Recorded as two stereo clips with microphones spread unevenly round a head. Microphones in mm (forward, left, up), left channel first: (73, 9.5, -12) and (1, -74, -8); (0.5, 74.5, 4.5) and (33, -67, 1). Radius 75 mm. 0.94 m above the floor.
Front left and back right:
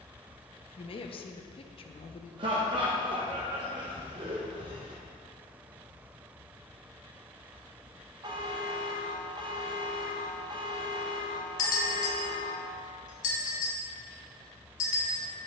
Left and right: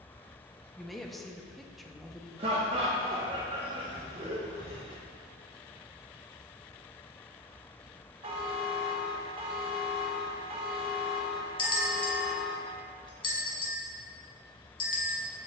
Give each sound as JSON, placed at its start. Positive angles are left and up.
{"t": 0.8, "sound": "a woman speaking", "azimuth_deg": 15, "distance_m": 0.6}
{"t": 2.4, "sound": "laughter", "azimuth_deg": -110, "distance_m": 0.8}
{"t": 8.2, "sound": "a buzzer", "azimuth_deg": -105, "distance_m": 0.9}
{"t": 11.6, "sound": "a bell", "azimuth_deg": 45, "distance_m": 1.4}